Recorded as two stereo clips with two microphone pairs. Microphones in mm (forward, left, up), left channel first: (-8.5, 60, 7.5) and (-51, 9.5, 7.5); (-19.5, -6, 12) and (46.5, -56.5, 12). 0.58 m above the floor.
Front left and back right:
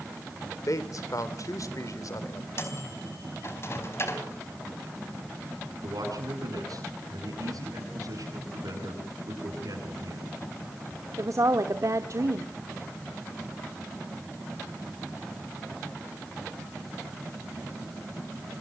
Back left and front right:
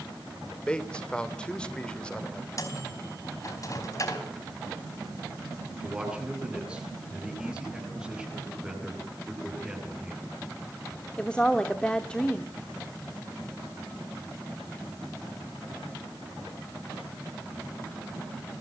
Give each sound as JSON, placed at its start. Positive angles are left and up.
{"t": 0.7, "sound": "a man speaking", "azimuth_deg": 65, "distance_m": 2.0}
{"t": 2.6, "sound": "a microwave", "azimuth_deg": 95, "distance_m": 4.0}
{"t": 5.8, "sound": "a man speaking", "azimuth_deg": -120, "distance_m": 9.5}
{"t": 11.2, "sound": "a woman speaking", "azimuth_deg": -140, "distance_m": 1.2}